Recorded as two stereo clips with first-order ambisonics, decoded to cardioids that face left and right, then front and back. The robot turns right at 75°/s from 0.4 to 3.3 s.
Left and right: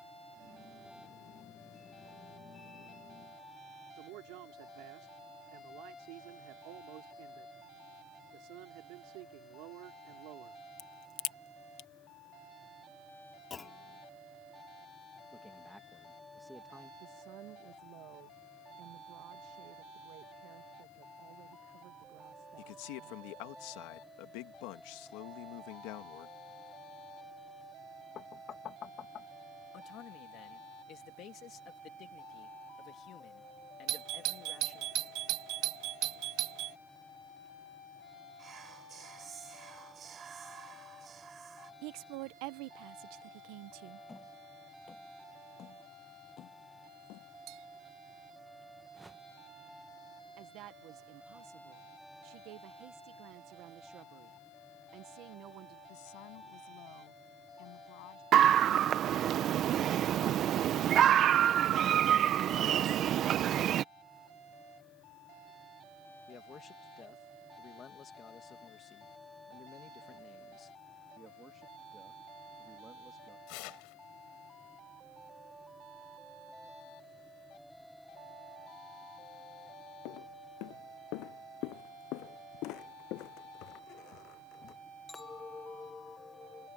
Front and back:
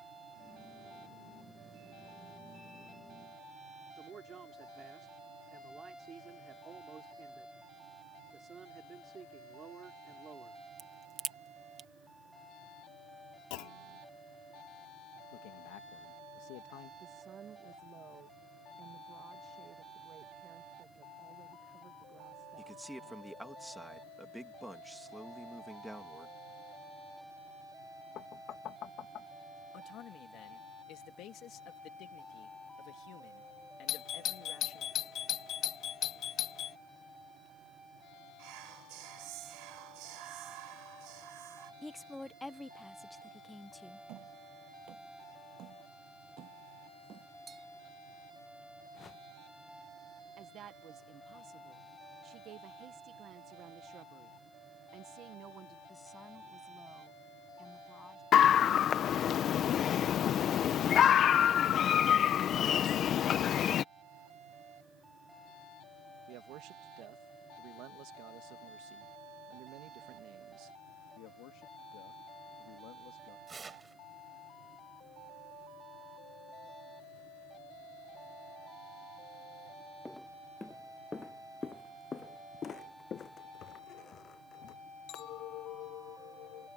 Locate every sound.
4.0 s a man speaking: 115° right
10.8 s a crack: 110° left
13.5 s a clunk: 20° left
15.3 s a man speaking: 5° right
17.0 s a woman speaking: 120° right
22.6 s a man speaking: 90° left
28.1 s knocking: 40° left
29.7 s a man speaking: 40° left
33.9 s a doorbell: 55° right
38.4 s whispering: 155° right
41.8 s a woman speaking: 85° right
44.1 s footsteps: 170° left; by 47.3 s 120° left
47.5 s a bell: 110° right
48.9 s a whoosh: 15° right
50.4 s a woman speaking: 125° right
55.9 s a woman speaking: 75° left
58.3 s a scream: 45° right
66.3 s a man speaking: 150° left
71.2 s a man speaking: 15° right
73.5 s tearing paper: 105° left
80.0 s footsteps: 85° left; by 84.8 s 40° left
85.1 s a clink: 15° left